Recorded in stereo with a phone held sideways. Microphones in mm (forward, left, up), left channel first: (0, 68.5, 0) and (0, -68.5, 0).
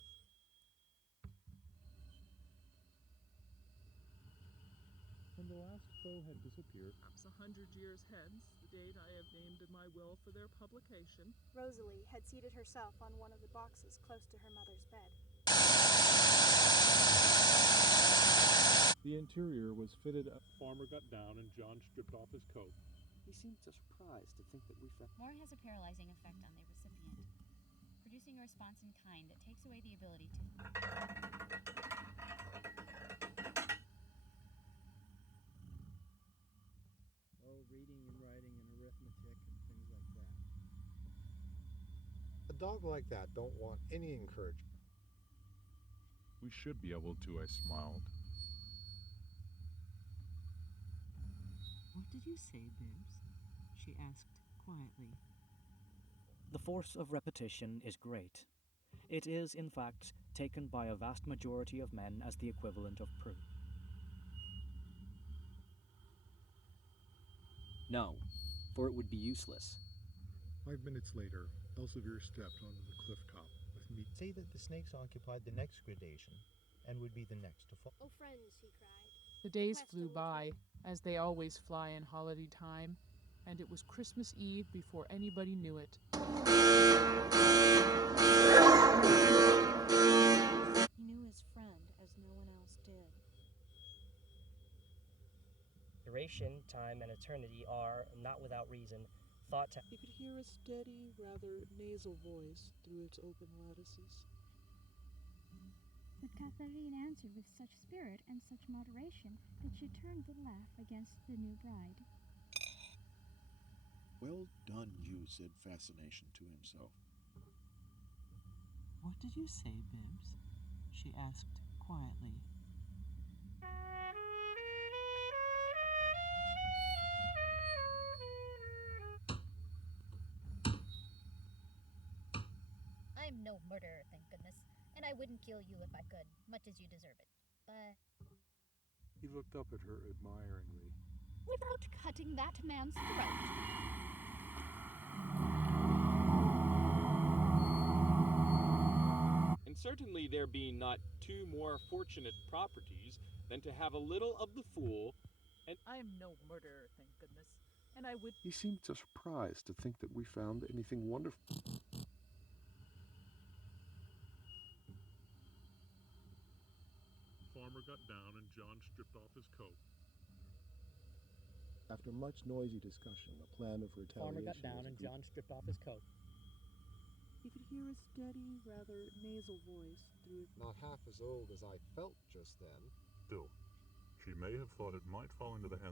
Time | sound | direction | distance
5.4 | a man speaking | 40° left (ahead or behind) | ?
7.0 | a woman speaking | 30° left (ahead or behind) | ?
11.5 | a woman speaking | 20° left (ahead or behind) | ?
15.5 | a hiss | 35° left (ahead or behind) | ?
19.0 | a man speaking | 35° right (ahead or behind) | ?
20.5 | a man speaking | 65° right (ahead or behind) | ?
23.3 | a man speaking | 50° left (ahead or behind) | ?
25.2 | a woman speaking | 65° left (ahead or behind) | ?
30.6 | a rattle | 20° right (ahead or behind) | ?
37.4 | a man speaking | 65° left (ahead or behind) | ?
42.5 | a man speaking | 65° left (ahead or behind) | ?
46.4 | a man speaking | 10° left (ahead or behind) | ?
51.9 | a woman speaking | 65° left (ahead or behind) | ?
56.5 | a man speaking | 55° left (ahead or behind) | ?
67.9 | a man speaking | 45° left (ahead or behind) | ?
70.7 | a man speaking | 10° right (ahead or behind) | ?
74.2 | a man speaking | 70° left (ahead or behind) | ?
78.0 | a woman speaking | 75° left (ahead or behind) | ?
79.4 | a woman speaking | 25° right (ahead or behind) | ?
86.1 | an alarm | 25° right (ahead or behind) | ?
91.0 | a woman speaking | 50° right (ahead or behind) | ?
96.1 | a man speaking | 70° right (ahead or behind) | ?
99.9 | a woman speaking | 50° right (ahead or behind) | ?
106.2 | a woman speaking | 85° right | ?
112.5 | a dropped coin | 50° right (ahead or behind) | ?
114.2 | a man speaking | 60° right (ahead or behind) | ?
119.0 | a woman speaking | 45° left (ahead or behind) | ?
123.6 | a trumpet | 75° right (ahead or behind) | ?
129.3 | an alarm clock | 40° left (ahead or behind) | ?
133.2 | a woman speaking | 80° right | ?
139.2 | a man speaking | 20° right (ahead or behind) | ?
141.5 | a woman speaking | 60° right (ahead or behind) | ?
143.0 | singing | 15° right (ahead or behind) | ?
149.7 | a man speaking | 55° left (ahead or behind) | ?
155.9 | a woman speaking | 20° left (ahead or behind) | ?
158.4 | a man speaking | 10° left (ahead or behind) | ?
161.5 | a drill | 45° left (ahead or behind) | ?
167.4 | a man speaking | 5° right (ahead or behind) | ?
171.9 | a man speaking | 40° right (ahead or behind) | ?
174.1 | a man speaking | 25° left (ahead or behind) | ?
177.4 | a woman speaking | 15° left (ahead or behind) | ?
180.6 | a man speaking | 50° left (ahead or behind) | ?
183.3 | a man speaking | 20° right (ahead or behind) | ?